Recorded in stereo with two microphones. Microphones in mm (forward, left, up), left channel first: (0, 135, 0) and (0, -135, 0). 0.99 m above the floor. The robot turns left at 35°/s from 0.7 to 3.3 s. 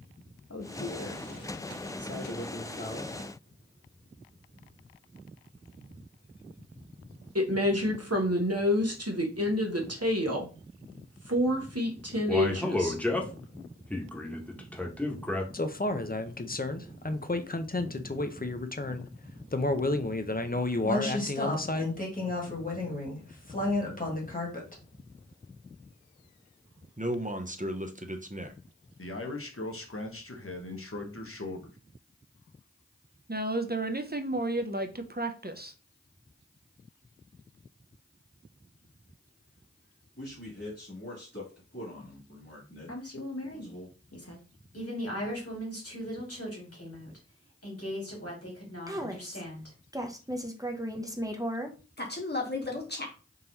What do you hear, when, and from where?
0.5 s a man speaking: 110° left, 0.9 m; by 3.2 s 25° left, 0.9 m
7.3 s a woman speaking: 65° right (ahead or behind), 1.1 m
12.3 s a man speaking: 5° left (ahead or behind), 1.0 m
15.5 s a man speaking: 35° left (ahead or behind), 0.5 m
20.9 s a woman speaking: 30° left (ahead or behind), 1.6 m
27.0 s a man speaking: 30° right (ahead or behind), 0.6 m
29.0 s a man speaking: 55° left (ahead or behind), 1.0 m
33.3 s a woman speaking: 35° right (ahead or behind), 0.6 m
40.2 s a man speaking: 45° left (ahead or behind), 2.0 m
42.9 s a woman speaking: 60° left (ahead or behind), 1.2 m
44.7 s a woman speaking: 60° left (ahead or behind), 2 m
48.9 s a woman speaking: 15° right (ahead or behind), 0.7 m
52.0 s a woman speaking: 40° left (ahead or behind), 1.2 m